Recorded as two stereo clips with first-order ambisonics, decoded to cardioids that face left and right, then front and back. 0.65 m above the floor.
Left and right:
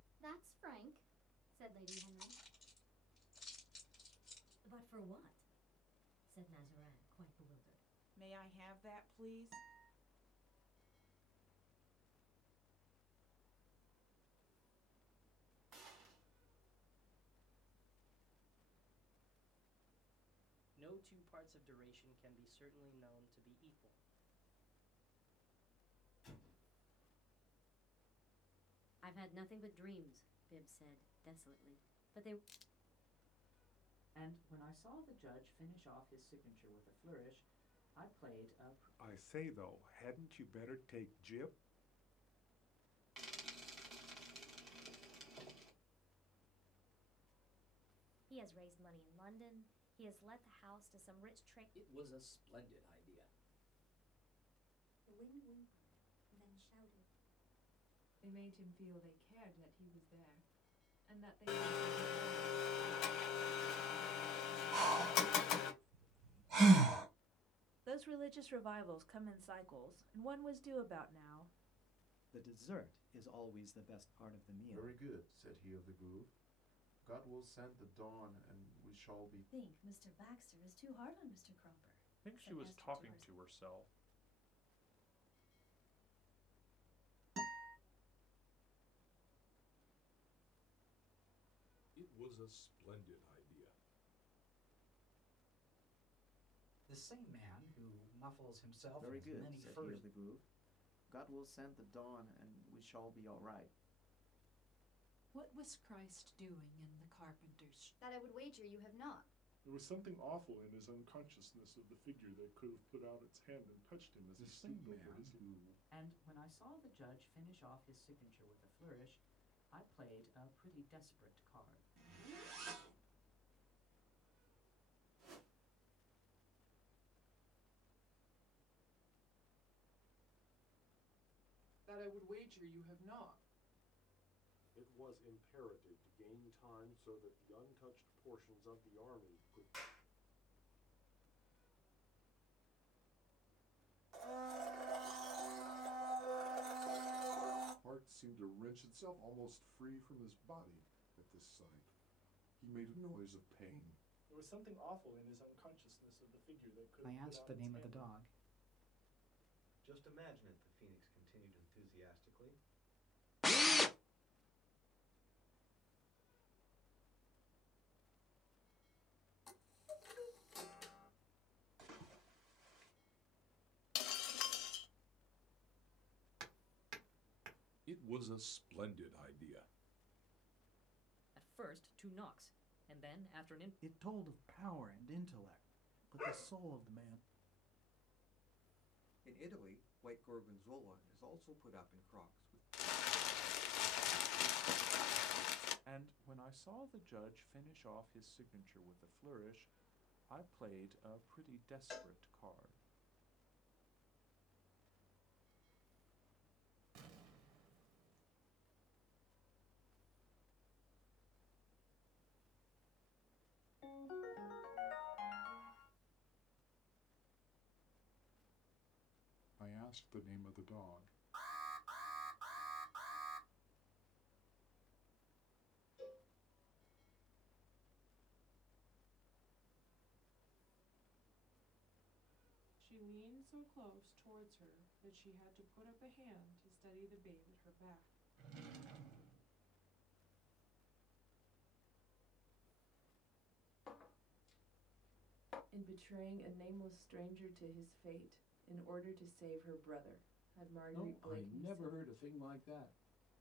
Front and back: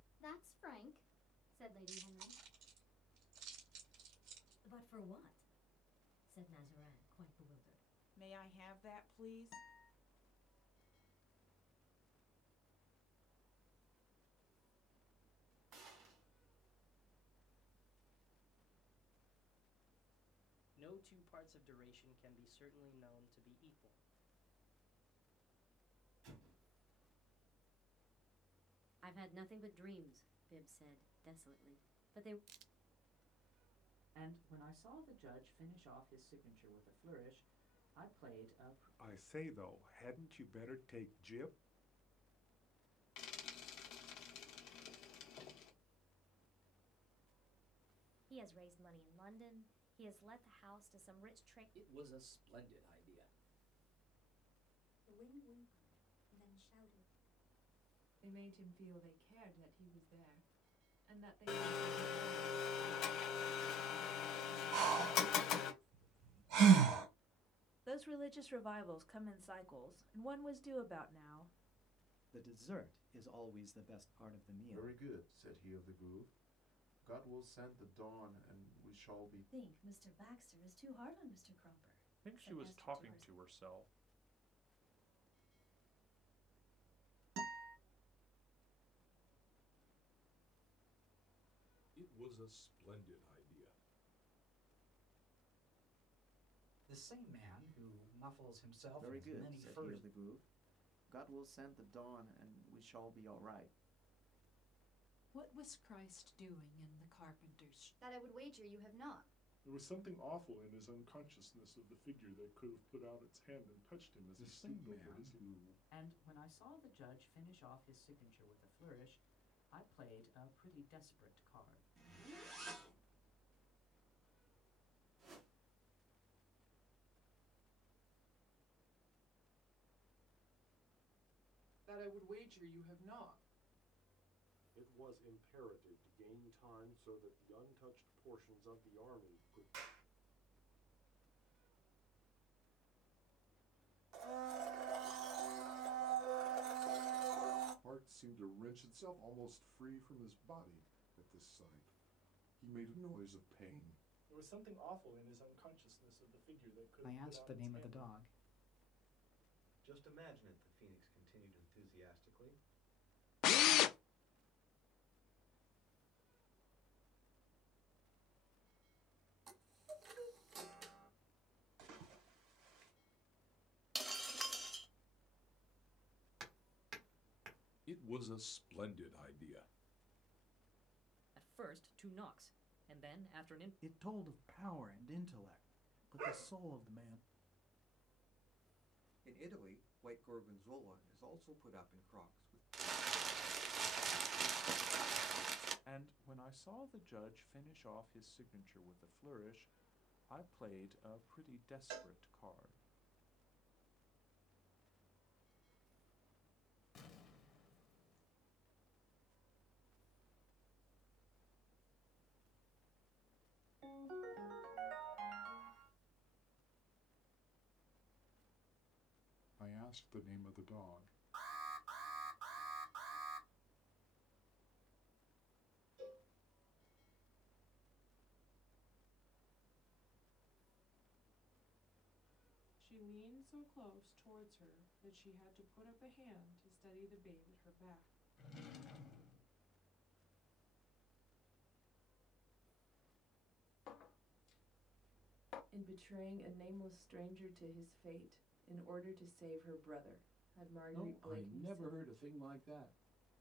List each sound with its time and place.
0.2 s a woman speaking: 30° right, 1.2 m; by 2.4 s 135° right, 1.5 m
1.9 s chewing: 165° left, 2 m
4.6 s a woman speaking: 50° right, 2.5 m
8.2 s a woman speaking: 15° right, 0.9 m
9.5 s a guitar: 40° right, 0.5 m
15.7 s a gunshot: 140° right, 2 m
20.8 s a man speaking: 20° right, 0.8 m
26.2 s an explosion: 150° left, 2 m
29.0 s a woman speaking: 155° left, 0.7 m
32.5 s a crack: 160° left, 0.5 m
34.1 s a man speaking: 165° right, 1.7 m
39.0 s a man speaking: 70° left, 0.5 m
43.2 s frying: 20° right, 1.6 m
48.3 s a woman speaking: 145° right, 0.6 m
51.8 s a man speaking: 175° left, 1.4 m
55.1 s a woman speaking: 45° right, 2 m
58.2 s a woman speaking: 165° left, 2 m
61.5 s a blender: 45° left, 1.1 m
64.7 s breathing: 145° right, 2.5 m
67.9 s a woman speaking: 100° right, 0.7 m
72.3 s a man speaking: 90° left, 0.6 m
74.7 s a man speaking: 145° right, 2.5 m
79.5 s a woman speaking: 100° left, 1.3 m
82.2 s a man speaking: 175° right, 0.5 m
87.4 s a guitar: 150° right, 1.8 m
92.0 s a man speaking: 85° left, 0.8 m
96.9 s a man speaking: 145° right, 2.5 m
99.0 s a man speaking: 170° left, 0.7 m
105.3 s a woman speaking: 20° right, 0.9 m
108.0 s a woman speaking: 115° left, 1.1 m
109.7 s a man speaking: 85° right, 1.2 m
114.4 s a man speaking: 65° right, 0.6 m
115.9 s a man speaking: 10° left, 1.9 m
122.0 s a zipper: 115° right, 1.4 m
125.2 s a whoosh: 130° right, 1.7 m
131.9 s a woman speaking: 140° right, 1.8 m
134.8 s a man speaking: 155° left, 1.4 m
139.7 s a clap: 175° right, 1.9 m
144.1 s a blender: 145° right, 1.1 m
147.8 s a man speaking: 135° right, 0.7 m
154.3 s a man speaking: 155° right, 2.5 m
157.0 s a man speaking: 40° right, 0.7 m
159.8 s a man speaking: 145° right, 2.5 m
163.4 s a drill: 5° left, 0.5 m
169.5 s a chime: 155° left, 0.7 m
171.8 s a splash: 150° right, 2.5 m
173.9 s breaking glass: 95° left, 0.5 m
176.4 s hammering: 120° right, 1.5 m
177.9 s a man speaking: 65° right, 0.6 m
181.4 s a man speaking: 165° right, 0.6 m
183.8 s a man speaking: 105° right, 0.6 m
186.2 s a dog barking: 165° left, 1.2 m
189.2 s a man speaking: 140° left, 0.9 m
192.7 s crumpling: 115° left, 0.6 m
195.9 s a man speaking: 70° right, 0.5 m
201.9 s a cowbell: 160° left, 0.6 m
206.9 s an explosion: 60° right, 1.0 m
213.8 s a ringtone: 135° left, 1.2 m
219.6 s a man speaking: 60° left, 0.7 m
221.3 s an alarm: 140° right, 2.5 m
226.0 s a cowbell: 155° left, 2 m
232.8 s a woman speaking: 80° right, 1.9 m
238.4 s a drawer: 60° right, 0.9 m
243.9 s a clink: 30° left, 0.6 m
245.7 s a woman speaking: 120° right, 1.5 m
250.9 s a man speaking: 120° left, 0.8 m